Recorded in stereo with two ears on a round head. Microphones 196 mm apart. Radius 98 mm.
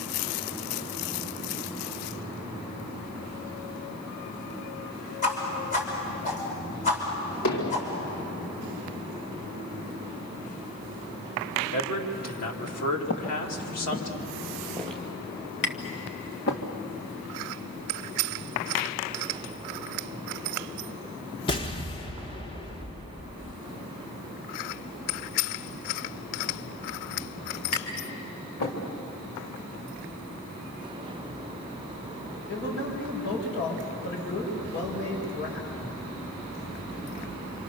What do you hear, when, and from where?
5.2 s a whoosh: 40° left (ahead or behind), 5 m
7.5 s hammering: 80° left, 4 m
11.7 s a man speaking: 80° left, 3 m
13.1 s footsteps: 55° left (ahead or behind), 3 m; by 15.0 s centre (ahead or behind), 2 m
15.6 s tapping: 55° left (ahead or behind), 1.8 m
21.5 s an explosion: 25° left (ahead or behind), 1.8 m
27.7 s tapping: 75° left (ahead or behind), 3.5 m
32.5 s a man speaking: 55° left (ahead or behind), 5.5 m